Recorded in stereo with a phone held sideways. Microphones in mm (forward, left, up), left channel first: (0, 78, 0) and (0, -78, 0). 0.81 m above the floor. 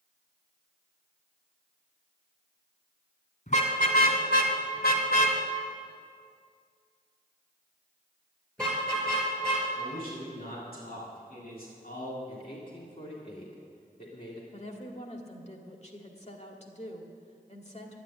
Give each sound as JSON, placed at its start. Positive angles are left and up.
{"t": 3.5, "sound": "a car horn", "side_deg": 55, "distance_m": 3.0}
{"t": 9.8, "sound": "a man speaking", "side_deg": 70, "distance_m": 7.5}
{"t": 12.3, "sound": "a man speaking", "side_deg": 65, "distance_m": 2.5}
{"t": 14.5, "sound": "a woman speaking", "side_deg": 45, "distance_m": 2.0}